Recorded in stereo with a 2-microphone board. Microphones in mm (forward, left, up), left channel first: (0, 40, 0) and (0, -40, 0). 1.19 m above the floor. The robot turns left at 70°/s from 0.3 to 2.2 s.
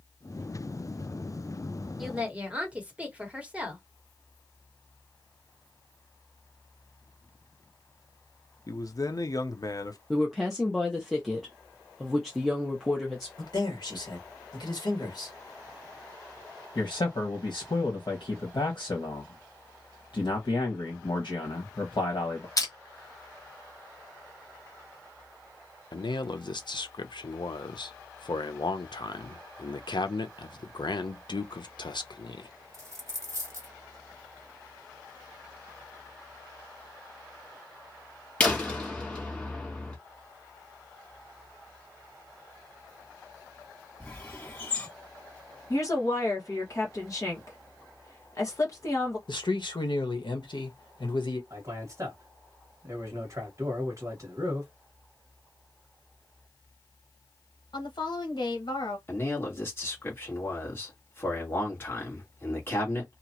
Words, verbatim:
You let your auntie speak for herself. He was then a young man of... We were passing by the thicket, of which the young reporter had... Look there, she said. Look at his fingers. Your supper will be spoiled if I keep it back so long. Do not be angry, Morgiana, replied Ali Baba. A nail of this description was, for a long time, in the cabinet of the Grand Duke of Tuscany. Here's a wire for your Captain Schenk. I slipped the envelope. The streets were nearly empty, and with the... I glanced up. There was no trap door which led to the roof. On the following day, Varro... A nail of this description was, for a long time, in the cabinet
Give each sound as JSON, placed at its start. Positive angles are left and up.
{"t": 2.0, "sound": "a woman speaking", "side_deg": 0, "distance_m": 1.2}
{"t": 8.7, "sound": "a man speaking", "side_deg": 45, "distance_m": 0.7}
{"t": 10.1, "sound": "a woman speaking", "side_deg": 0, "distance_m": 0.8}
{"t": 13.4, "sound": "a man speaking", "side_deg": 60, "distance_m": 1.8}
{"t": 16.8, "sound": "a man speaking", "side_deg": 80, "distance_m": 1.2}
{"t": 22.6, "sound": "crushing", "side_deg": 45, "distance_m": 1.3}
{"t": 25.9, "sound": "a man speaking", "side_deg": 70, "distance_m": 0.5}
{"t": 32.7, "sound": "a dropped coin", "side_deg": -40, "distance_m": 1.4}
{"t": 38.4, "sound": "a door slam", "side_deg": 15, "distance_m": 1.2}
{"t": 44.0, "sound": "a bird", "side_deg": 20, "distance_m": 2.0}
{"t": 45.7, "sound": "a woman speaking", "side_deg": 40, "distance_m": 1.4}
{"t": 49.3, "sound": "a man speaking", "side_deg": 80, "distance_m": 1.0}
{"t": 51.5, "sound": "a man speaking", "side_deg": -45, "distance_m": 1.2}
{"t": 57.7, "sound": "a woman speaking", "side_deg": 70, "distance_m": 1.3}
{"t": 59.1, "sound": "a man speaking", "side_deg": 30, "distance_m": 1.6}